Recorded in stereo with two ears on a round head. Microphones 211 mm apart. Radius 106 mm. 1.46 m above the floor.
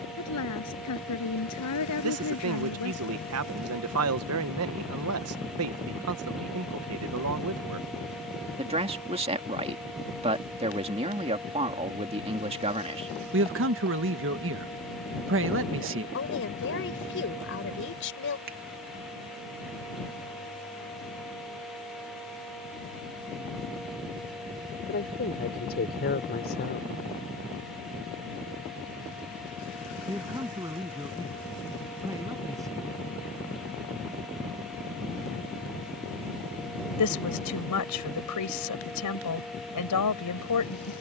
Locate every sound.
0.2 s a woman speaking: 75° left (ahead or behind)
2.0 s a man speaking: 65° right (ahead or behind)
8.6 s a man speaking: 25° right (ahead or behind)
13.3 s a man speaking: 55° right (ahead or behind)
16.1 s a woman speaking: 50° left (ahead or behind)
18.5 s a finger snap: 40° right (ahead or behind)
24.9 s a woman speaking: 40° left (ahead or behind)
30.1 s a man speaking: 15° right (ahead or behind)
37.0 s a woman speaking: 85° left